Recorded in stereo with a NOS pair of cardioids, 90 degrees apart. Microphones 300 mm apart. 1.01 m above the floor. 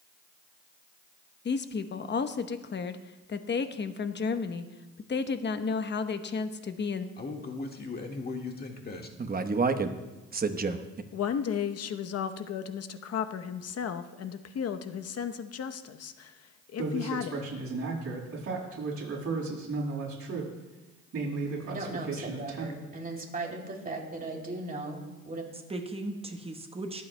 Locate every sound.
1.4 s a woman speaking: 35° left, 0.9 m
7.2 s a man speaking: 35° left, 1.7 m
9.2 s a man speaking: 30° right, 1.0 m
11.1 s a woman speaking: 55° left, 0.9 m
16.8 s a man speaking: 50° right, 6.5 m
21.6 s a woman speaking: 30° right, 3 m
25.5 s a woman speaking: 20° right, 1.1 m